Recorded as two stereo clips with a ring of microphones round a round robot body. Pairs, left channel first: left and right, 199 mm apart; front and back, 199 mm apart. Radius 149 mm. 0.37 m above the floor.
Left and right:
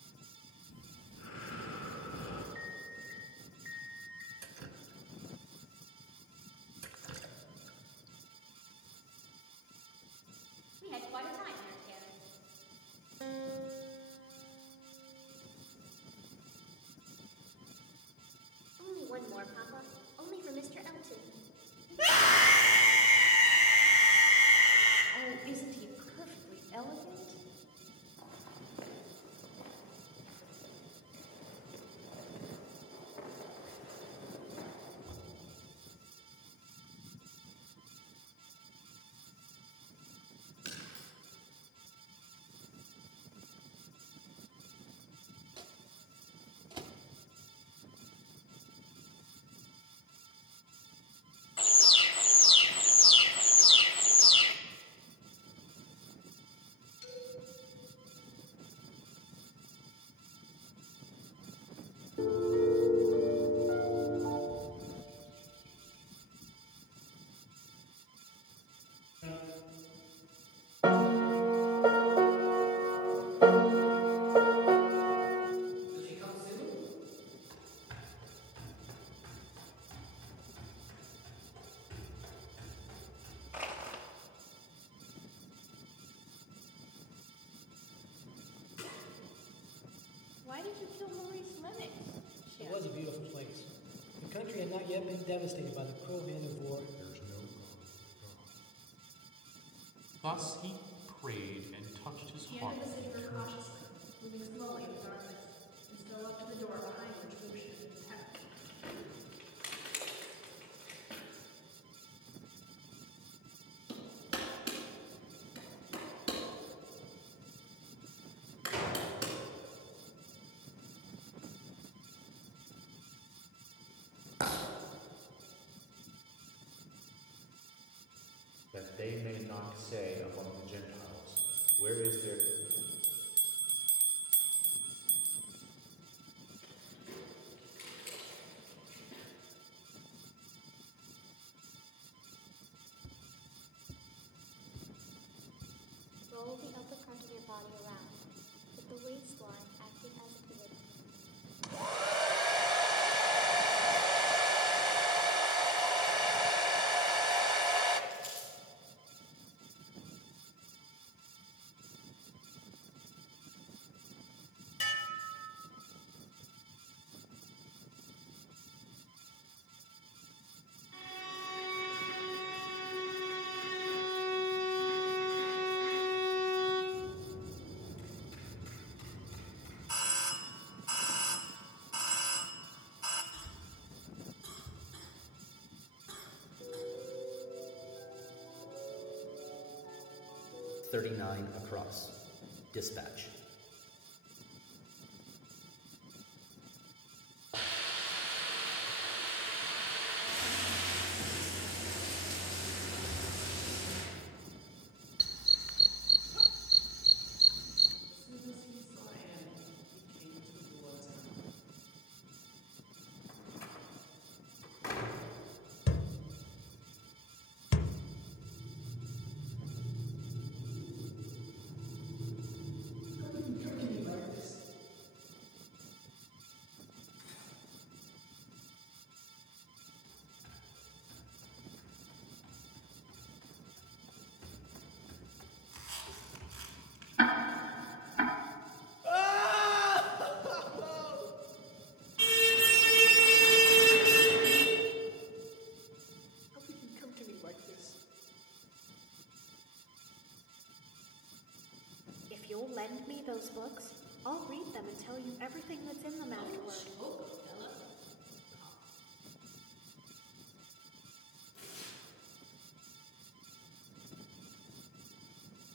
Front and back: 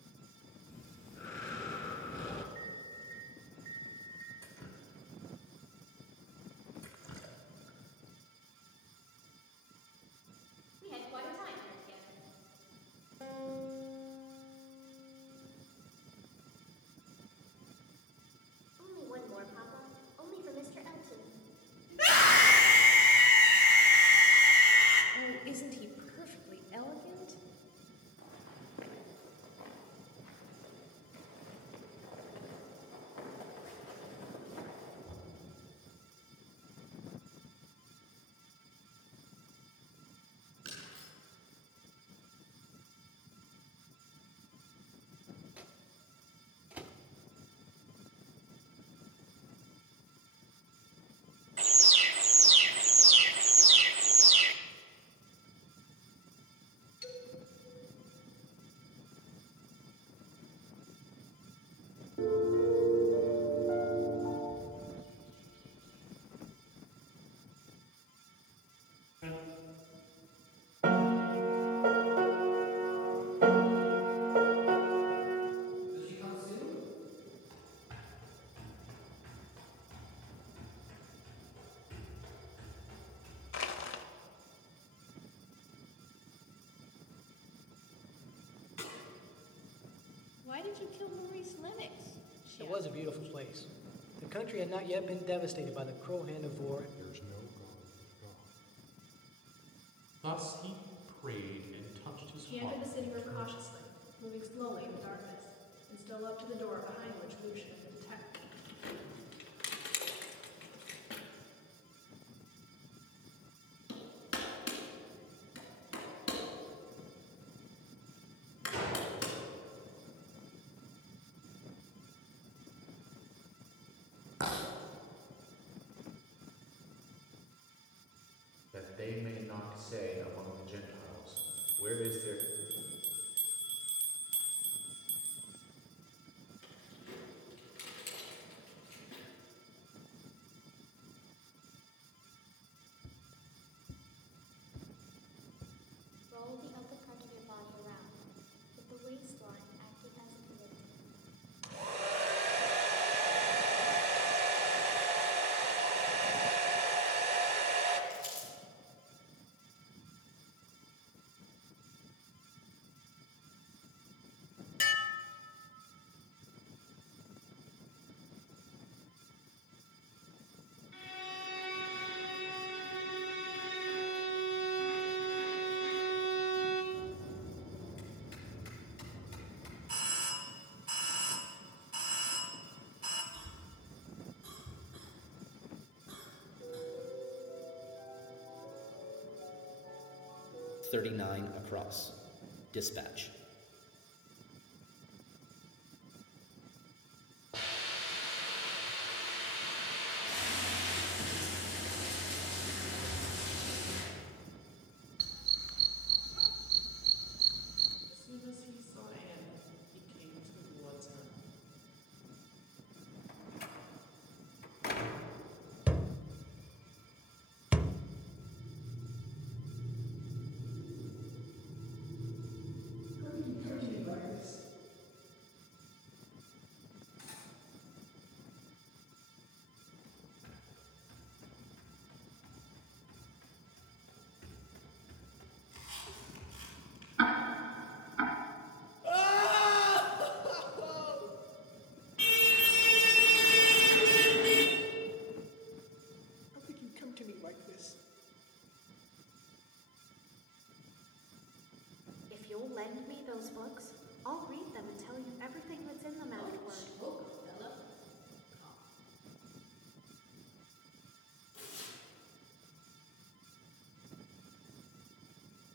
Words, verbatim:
We had quite a time here together. Only one more, Papa. Only for Mister Elton. Oh, isn't he perfectly elegant? Why did you kill Maurice Lennox? It was a beautiful place. The country had not yet been devastated by the cruel hand of war. There's no Thus he prayed and touched his heart. He entered the sitting room cautiously, moving slowly in the darkness, and stole up to the door behind which Lucian had been tapped. That they may not say among the Gentiles, where is their... Roll the upper part of your body around, with the waistline acting as a pivot. thirty-nine across. Dispatch. Lend me those books. I'll read them and tell you everything that's in them afterward.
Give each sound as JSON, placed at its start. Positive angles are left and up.
{"t": 0.7, "sound": "breathing", "azimuth_deg": 75, "distance_m": 1.9}
{"t": 2.5, "sound": "an alarm clock", "azimuth_deg": -80, "distance_m": 1.8}
{"t": 4.4, "sound": "dripping", "azimuth_deg": -80, "distance_m": 0.7}
{"t": 10.8, "sound": "a woman speaking", "azimuth_deg": -90, "distance_m": 1.7}
{"t": 13.2, "sound": "a guitar", "azimuth_deg": -95, "distance_m": 1.0}
{"t": 18.8, "sound": "a woman speaking", "azimuth_deg": -100, "distance_m": 1.6}
{"t": 21.9, "sound": "a scream", "azimuth_deg": -20, "distance_m": 2.5}
{"t": 25.1, "sound": "a woman speaking", "azimuth_deg": -10, "distance_m": 1.2}
{"t": 28.2, "sound": "footsteps", "azimuth_deg": -60, "distance_m": 2.5}
{"t": 35.0, "sound": "knocking", "azimuth_deg": -85, "distance_m": 2.0}
{"t": 40.6, "sound": "breaking glass", "azimuth_deg": -120, "distance_m": 5.5}
{"t": 45.6, "sound": "a microwave", "azimuth_deg": -105, "distance_m": 0.6}
{"t": 51.6, "sound": "an alarm", "azimuth_deg": 145, "distance_m": 0.7}
{"t": 57.0, "sound": "a man speaking", "azimuth_deg": 35, "distance_m": 4.0}
{"t": 62.2, "sound": "a piano", "azimuth_deg": -70, "distance_m": 2.0}
{"t": 64.5, "sound": "a bird", "azimuth_deg": -95, "distance_m": 3.0}
{"t": 69.2, "sound": "a bicycle bell", "azimuth_deg": 30, "distance_m": 5.5}
{"t": 70.8, "sound": "a piano", "azimuth_deg": -150, "distance_m": 0.9}
{"t": 75.9, "sound": "a man speaking", "azimuth_deg": -80, "distance_m": 6.0}
{"t": 77.5, "sound": "running footsteps", "azimuth_deg": -105, "distance_m": 3.5}
{"t": 83.5, "sound": "crushing", "azimuth_deg": -10, "distance_m": 0.8}
{"t": 88.8, "sound": "a snare drum", "azimuth_deg": 55, "distance_m": 5.0}
{"t": 90.4, "sound": "a woman speaking", "azimuth_deg": 10, "distance_m": 0.9}
{"t": 92.6, "sound": "a man speaking", "azimuth_deg": 80, "distance_m": 1.0}
{"t": 97.0, "sound": "a man speaking", "azimuth_deg": 40, "distance_m": 1.3}
{"t": 100.2, "sound": "a man speaking", "azimuth_deg": -140, "distance_m": 1.6}
{"t": 102.4, "sound": "a woman speaking", "azimuth_deg": -5, "distance_m": 4.5}
{"t": 108.3, "sound": "keys jangling", "azimuth_deg": -5, "distance_m": 1.4}
{"t": 113.9, "sound": "hammering", "azimuth_deg": -40, "distance_m": 1.9}
{"t": 118.7, "sound": "a gunshot", "azimuth_deg": -80, "distance_m": 4.5}
{"t": 124.4, "sound": "writing", "azimuth_deg": -125, "distance_m": 5.5}
{"t": 128.7, "sound": "a man speaking", "azimuth_deg": -95, "distance_m": 1.5}
{"t": 131.4, "sound": "a bell", "azimuth_deg": -120, "distance_m": 1.8}
{"t": 136.6, "sound": "keys jangling", "azimuth_deg": -10, "distance_m": 5.0}
{"t": 143.0, "sound": "footsteps", "azimuth_deg": -65, "distance_m": 0.8}
{"t": 146.3, "sound": "a woman speaking", "azimuth_deg": -135, "distance_m": 1.0}
{"t": 151.6, "sound": "a hair dryer", "azimuth_deg": -145, "distance_m": 1.2}
{"t": 158.1, "sound": "crumpling", "azimuth_deg": -15, "distance_m": 5.5}
{"t": 164.8, "sound": "dishes clattering", "azimuth_deg": 35, "distance_m": 0.9}
{"t": 170.9, "sound": "a violin", "azimuth_deg": -60, "distance_m": 1.9}
{"t": 176.9, "sound": "a bell", "azimuth_deg": 15, "distance_m": 4.0}
{"t": 179.9, "sound": "a doorbell", "azimuth_deg": -140, "distance_m": 1.4}
{"t": 183.3, "sound": "a cough", "azimuth_deg": -100, "distance_m": 3.0}
{"t": 186.6, "sound": "a piano", "azimuth_deg": -50, "distance_m": 4.0}
{"t": 190.8, "sound": "a man speaking", "azimuth_deg": 20, "distance_m": 1.0}
{"t": 197.5, "sound": "a hiss", "azimuth_deg": -90, "distance_m": 4.0}
{"t": 200.3, "sound": "boiling", "azimuth_deg": -40, "distance_m": 6.0}
{"t": 203.0, "sound": "an explosion", "azimuth_deg": -25, "distance_m": 5.0}
{"t": 205.2, "sound": "a dog barking", "azimuth_deg": -130, "distance_m": 0.9}
{"t": 208.1, "sound": "a woman speaking", "azimuth_deg": 0, "distance_m": 4.5}
{"t": 213.3, "sound": "a door slam", "azimuth_deg": 15, "distance_m": 1.5}
{"t": 215.9, "sound": "a thud", "azimuth_deg": 95, "distance_m": 0.6}
{"t": 218.3, "sound": "breathing", "azimuth_deg": -150, "distance_m": 1.3}
{"t": 223.2, "sound": "a man speaking", "azimuth_deg": -120, "distance_m": 5.5}
{"t": 227.2, "sound": "cutlery clinking", "azimuth_deg": 40, "distance_m": 1.8}
{"t": 230.0, "sound": "running footsteps", "azimuth_deg": -30, "distance_m": 4.0}
{"t": 235.7, "sound": "a squeak", "azimuth_deg": -65, "distance_m": 1.8}
{"t": 237.2, "sound": "ticking", "azimuth_deg": -140, "distance_m": 1.3}
{"t": 239.0, "sound": "crying", "azimuth_deg": -10, "distance_m": 1.1}
{"t": 242.2, "sound": "a car horn", "azimuth_deg": -60, "distance_m": 2.0}
{"t": 246.5, "sound": "a man speaking", "azimuth_deg": 25, "distance_m": 1.1}
{"t": 252.3, "sound": "a woman speaking", "azimuth_deg": -110, "distance_m": 1.1}
{"t": 256.3, "sound": "a woman speaking", "azimuth_deg": -125, "distance_m": 3.0}
{"t": 261.5, "sound": "tearing paper", "azimuth_deg": 0, "distance_m": 5.0}